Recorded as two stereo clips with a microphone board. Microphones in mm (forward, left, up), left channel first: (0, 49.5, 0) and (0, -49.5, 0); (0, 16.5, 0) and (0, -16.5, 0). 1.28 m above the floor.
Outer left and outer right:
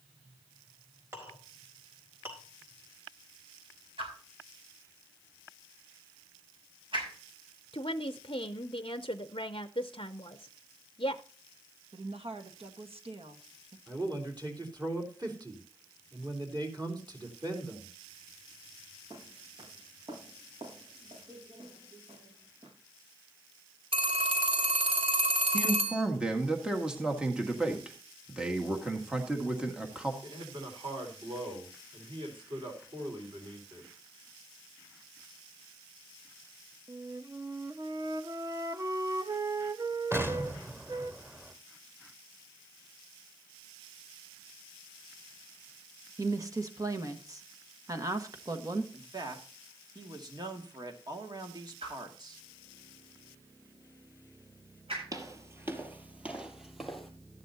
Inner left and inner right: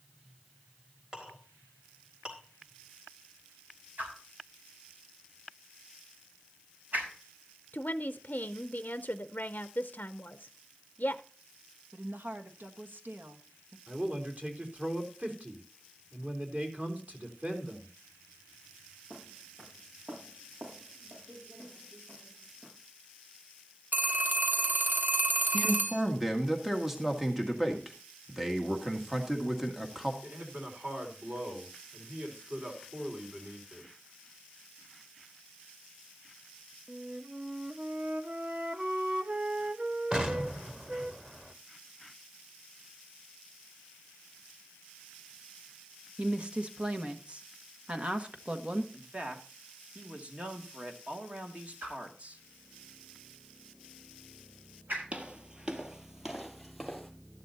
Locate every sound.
1.1 s a clink: 25° right (ahead or behind), 4 m
4.0 s a whoosh: 60° right (ahead or behind), 6 m
7.7 s a woman speaking: 55° left (ahead or behind), 0.6 m
11.9 s a woman speaking: 75° right (ahead or behind), 1.5 m
13.9 s a man speaking: 45° right (ahead or behind), 3.5 m
19.1 s footsteps: 50° right (ahead or behind), 8 m; by 22.7 s 70° right (ahead or behind), 7.5 m
23.9 s a phone ringing: 65° right (ahead or behind), 1.5 m
25.5 s a man speaking: 10° right (ahead or behind), 1.8 m
30.2 s a man speaking: 60° right (ahead or behind), 4.5 m
36.9 s a flute: 35° right (ahead or behind), 0.7 m
40.1 s an explosion: 25° right (ahead or behind), 1.8 m
46.2 s a woman speaking: 35° right (ahead or behind), 1.5 m
48.9 s a man speaking: 45° right (ahead or behind), 2 m
51.8 s a whoosh: 75° right (ahead or behind), 7.5 m
55.1 s footsteps: 35° right (ahead or behind), 1.9 m; by 57.1 s centre (ahead or behind), 2.5 m